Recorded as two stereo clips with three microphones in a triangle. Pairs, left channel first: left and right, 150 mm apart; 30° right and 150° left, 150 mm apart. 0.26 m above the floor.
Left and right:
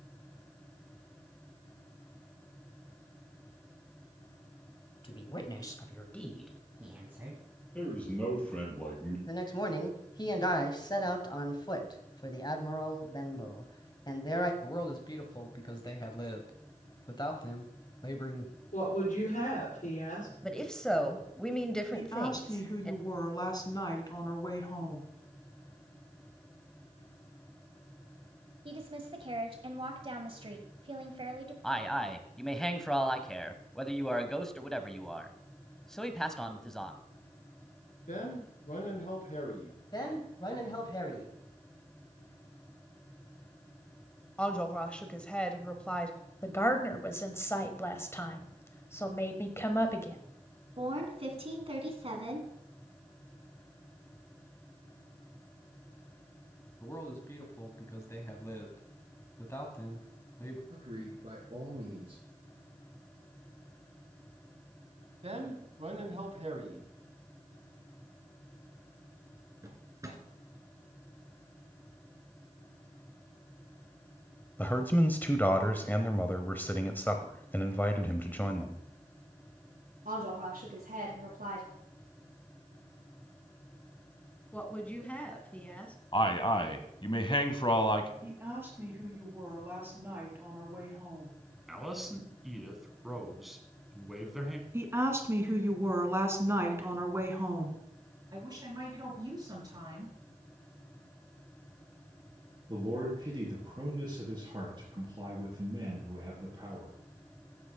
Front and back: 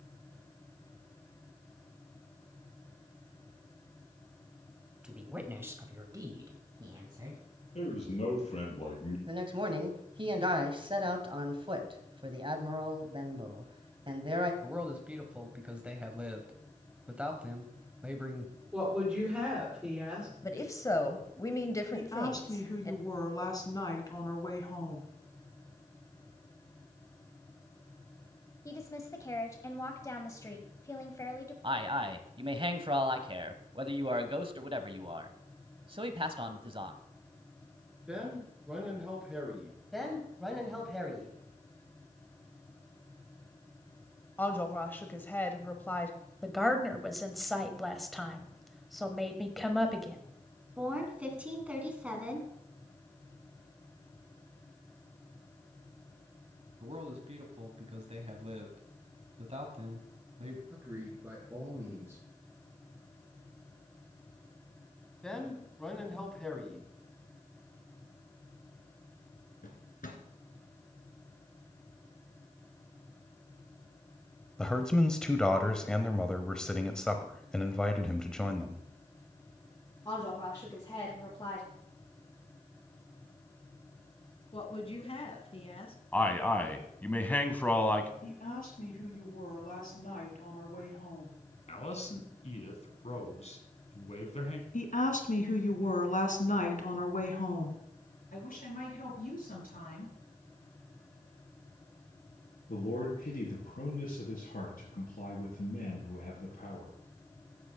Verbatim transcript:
To be witness of your deed, he answered. There is no friend like me. The next morning, he and I set out on foot for the Admiral Benbow, and there I... The world is beautiful because they have lived. Without them, laboring... What would you have, he asked. But if so, we mean different he things. Asked me who and... you were last night on our way home. He dismissed the carriage and walked down the street, feeling fairly depressed. Aye, aye, you may hang for all I care, whether you are a ghost or whatever you are. So he passed on with his aunt. Ben, run and help Harry. Ben, run and help Harry. Enjolras shook his head and replied, The gardener was in sight last time, so made me come up again. Born fifteen thirty-seven. The world is beautiful because they have lived. Without them, we agree by all means. Ben, run and help Harry. The herdsman's two daughters and their mother were sitting at supper and invited him to join them. Enjolras shook his head and replied, What would you have, he asked. Aye, aye, you may hang for all I... He asked me who you were last night on our way home. Alice and Edith rose and waved their hands. He asked me who you were last night on our way home. I wish I might help you sometime. The Lord pity the proneness of his heart to comply with men who have the power.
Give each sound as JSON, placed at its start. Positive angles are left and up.
{"t": 5.0, "sound": "a woman speaking", "azimuth_deg": 70, "distance_m": 1.9}
{"t": 7.8, "sound": "a man speaking", "azimuth_deg": 10, "distance_m": 5.5}
{"t": 9.3, "sound": "a man speaking", "azimuth_deg": 130, "distance_m": 1.8}
{"t": 14.6, "sound": "a man speaking", "azimuth_deg": 80, "distance_m": 1.2}
{"t": 18.7, "sound": "a woman speaking", "azimuth_deg": 65, "distance_m": 8.5}
{"t": 20.4, "sound": "a woman speaking", "azimuth_deg": 10, "distance_m": 1.2}
{"t": 21.9, "sound": "a woman speaking", "azimuth_deg": 30, "distance_m": 2.5}
{"t": 28.6, "sound": "a woman speaking", "azimuth_deg": -85, "distance_m": 1.2}
{"t": 31.6, "sound": "a man speaking", "azimuth_deg": 175, "distance_m": 1.1}
{"t": 38.1, "sound": "a man speaking", "azimuth_deg": 65, "distance_m": 4.0}
{"t": 39.9, "sound": "a man speaking", "azimuth_deg": 60, "distance_m": 1.9}
{"t": 44.4, "sound": "a woman speaking", "azimuth_deg": 20, "distance_m": 1.0}
{"t": 46.4, "sound": "a woman speaking", "azimuth_deg": 60, "distance_m": 1.4}
{"t": 50.8, "sound": "a woman speaking", "azimuth_deg": -130, "distance_m": 2.5}
{"t": 56.8, "sound": "a man speaking", "azimuth_deg": 155, "distance_m": 1.5}
{"t": 60.7, "sound": "a man speaking", "azimuth_deg": -135, "distance_m": 4.0}
{"t": 65.2, "sound": "a man speaking", "azimuth_deg": -115, "distance_m": 2.0}
{"t": 69.6, "sound": "a drawer", "azimuth_deg": -25, "distance_m": 2.0}
{"t": 74.6, "sound": "a man speaking", "azimuth_deg": 45, "distance_m": 0.9}
{"t": 80.0, "sound": "a woman speaking", "azimuth_deg": -95, "distance_m": 5.0}
{"t": 84.5, "sound": "a woman speaking", "azimuth_deg": 10, "distance_m": 1.9}
{"t": 86.1, "sound": "a man speaking", "azimuth_deg": 45, "distance_m": 1.4}
{"t": 88.2, "sound": "a woman speaking", "azimuth_deg": -15, "distance_m": 6.0}
{"t": 91.7, "sound": "a man speaking", "azimuth_deg": 0, "distance_m": 2.5}
{"t": 94.7, "sound": "a woman speaking", "azimuth_deg": -20, "distance_m": 2.5}
{"t": 98.3, "sound": "a woman speaking", "azimuth_deg": -30, "distance_m": 5.0}
{"t": 102.7, "sound": "a man speaking", "azimuth_deg": -25, "distance_m": 5.0}